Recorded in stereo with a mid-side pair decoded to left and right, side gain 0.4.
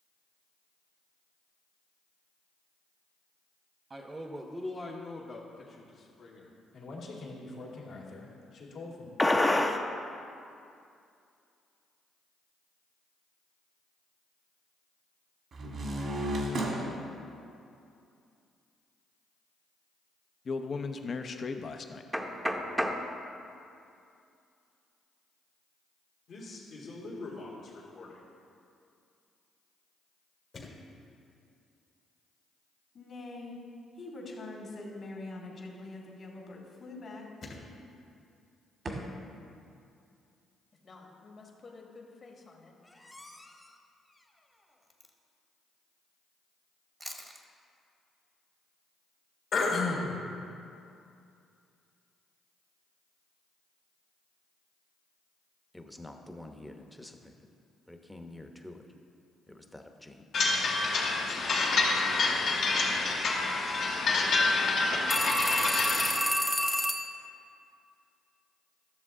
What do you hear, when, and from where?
3.9 s a man speaking: 45° right, 1.1 m; by 6.5 s 70° left, 2.5 m
6.7 s a man speaking: 70° left, 2.5 m
9.2 s a gunshot: 10° left, 0.7 m
15.5 s a door slam: 60° right, 1.3 m
20.4 s a man speaking: 45° left, 0.7 m
22.1 s knocking: 15° right, 0.8 m
26.3 s a man speaking: 55° left, 2 m
30.5 s a thud: 45° left, 1.7 m
33.0 s a woman speaking: 45° left, 2 m
37.4 s a thud: 50° left, 1.9 m
38.9 s a thud: 50° right, 1.2 m
40.7 s a woman speaking: 40° left, 1.7 m
42.8 s a squeak: 10° left, 1.1 m
47.0 s chewing: 15° right, 1.0 m
49.5 s throat clearing: 55° left, 2 m
55.7 s a man speaking: 5° left, 0.9 m
60.3 s a chime: 70° left, 2 m
65.1 s a phone ringing: 10° right, 0.6 m